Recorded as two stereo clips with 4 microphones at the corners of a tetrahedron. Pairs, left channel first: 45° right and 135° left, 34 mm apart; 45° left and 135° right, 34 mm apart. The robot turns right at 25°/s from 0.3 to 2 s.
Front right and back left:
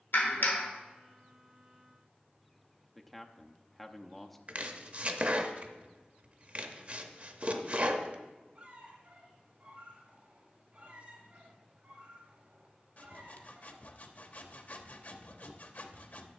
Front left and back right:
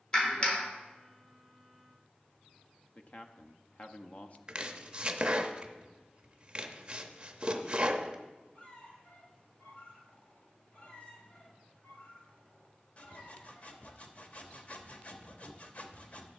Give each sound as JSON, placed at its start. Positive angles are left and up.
{"t": 0.1, "sound": "a clap", "azimuth_deg": -20, "distance_m": 1.3}
{"t": 3.0, "sound": "a man speaking", "azimuth_deg": 35, "distance_m": 0.6}
{"t": 4.5, "sound": "chopping", "azimuth_deg": 170, "distance_m": 0.6}
{"t": 8.6, "sound": "a squeak", "azimuth_deg": 90, "distance_m": 1.6}
{"t": 13.0, "sound": "sawing", "azimuth_deg": -5, "distance_m": 0.8}